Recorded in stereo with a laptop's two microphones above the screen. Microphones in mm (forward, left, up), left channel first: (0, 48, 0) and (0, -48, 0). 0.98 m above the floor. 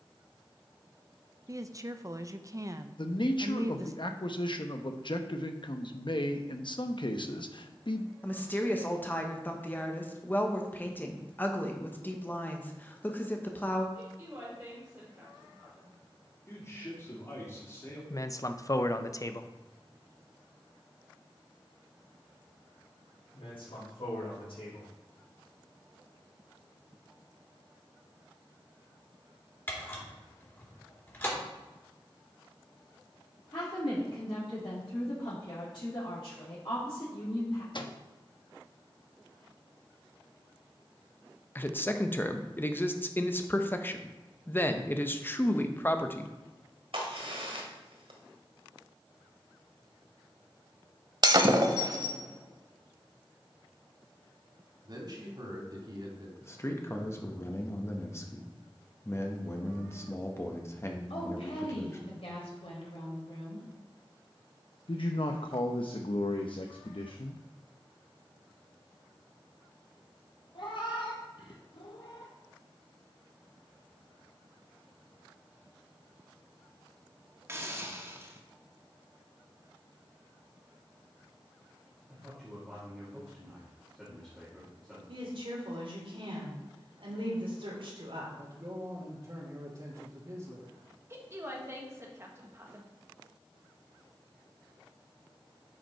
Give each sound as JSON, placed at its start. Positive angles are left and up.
{"t": 1.5, "sound": "a woman speaking", "side_deg": -35, "distance_m": 0.5}
{"t": 3.0, "sound": "a man speaking", "side_deg": 55, "distance_m": 0.9}
{"t": 8.2, "sound": "a woman speaking", "side_deg": 20, "distance_m": 0.9}
{"t": 13.9, "sound": "a woman speaking", "side_deg": -30, "distance_m": 3.0}
{"t": 16.5, "sound": "a man speaking", "side_deg": 30, "distance_m": 2.5}
{"t": 18.1, "sound": "a man speaking", "side_deg": 35, "distance_m": 0.6}
{"t": 23.3, "sound": "a man speaking", "side_deg": 70, "distance_m": 4.0}
{"t": 29.7, "sound": "a camera shutter", "side_deg": 25, "distance_m": 3.0}
{"t": 33.5, "sound": "a woman speaking", "side_deg": 60, "distance_m": 3.0}
{"t": 37.7, "sound": "a microwave", "side_deg": 55, "distance_m": 0.9}
{"t": 41.5, "sound": "a man speaking", "side_deg": 20, "distance_m": 0.5}
{"t": 46.9, "sound": "a crack", "side_deg": -75, "distance_m": 1.8}
{"t": 51.2, "sound": "breaking glass", "side_deg": -50, "distance_m": 1.0}
{"t": 54.9, "sound": "a man speaking", "side_deg": -50, "distance_m": 2.5}
{"t": 56.4, "sound": "a man speaking", "side_deg": 30, "distance_m": 1.5}
{"t": 61.1, "sound": "a woman speaking", "side_deg": 80, "distance_m": 4.0}
{"t": 64.9, "sound": "a man speaking", "side_deg": 65, "distance_m": 0.7}
{"t": 70.5, "sound": "a cat meowing", "side_deg": 60, "distance_m": 2.0}
{"t": 77.5, "sound": "a hiss", "side_deg": -30, "distance_m": 1.7}
{"t": 82.1, "sound": "a man speaking", "side_deg": -10, "distance_m": 2.0}
{"t": 85.1, "sound": "a woman speaking", "side_deg": -70, "distance_m": 3.0}
{"t": 88.4, "sound": "a man speaking", "side_deg": -35, "distance_m": 1.6}
{"t": 91.1, "sound": "a woman speaking", "side_deg": -25, "distance_m": 1.4}